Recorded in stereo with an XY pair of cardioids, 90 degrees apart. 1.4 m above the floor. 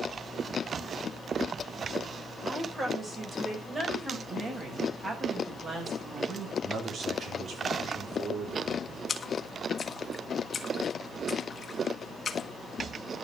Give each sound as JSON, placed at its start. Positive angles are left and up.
{"t": 2.5, "sound": "a woman speaking", "azimuth_deg": -40, "distance_m": 6.5}
{"t": 4.3, "sound": "a woman speaking", "azimuth_deg": -40, "distance_m": 7.0}
{"t": 6.6, "sound": "a man speaking", "azimuth_deg": -55, "distance_m": 4.0}
{"t": 9.1, "sound": "a splash", "azimuth_deg": 40, "distance_m": 1.5}